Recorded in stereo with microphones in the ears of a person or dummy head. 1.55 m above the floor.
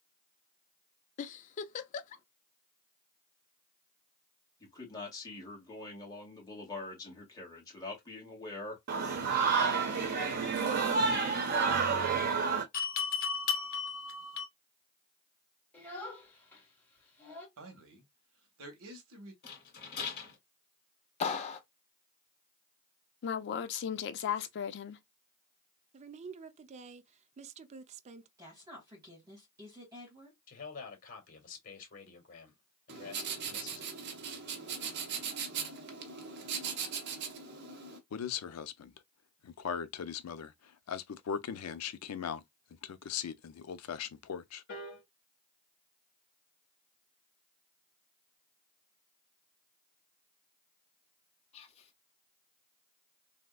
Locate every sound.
1.2 s a giggle: 40° left (ahead or behind), 0.6 m
4.6 s a man speaking: 20° left (ahead or behind), 2 m
8.9 s singing: 50° right (ahead or behind), 0.7 m
12.7 s a doorbell: 50° left (ahead or behind), 2.5 m
15.7 s a child speaking: 10° left (ahead or behind), 2.5 m
17.6 s a man speaking: 75° right (ahead or behind), 1.3 m
19.4 s a rattle: 50° left (ahead or behind), 2.5 m
21.2 s a clap: 35° left (ahead or behind), 0.9 m
23.2 s a woman speaking: 60° left (ahead or behind), 0.6 m
25.9 s a woman speaking: 35° right (ahead or behind), 0.5 m
28.4 s a woman speaking: 15° right (ahead or behind), 1.8 m
30.5 s a man speaking: 45° left (ahead or behind), 2 m
32.9 s writing: 60° right (ahead or behind), 1.1 m
38.1 s a man speaking: 80° left, 0.5 m
44.7 s a piano: 65° left (ahead or behind), 1.8 m
51.5 s whispering: 30° left (ahead or behind), 1.0 m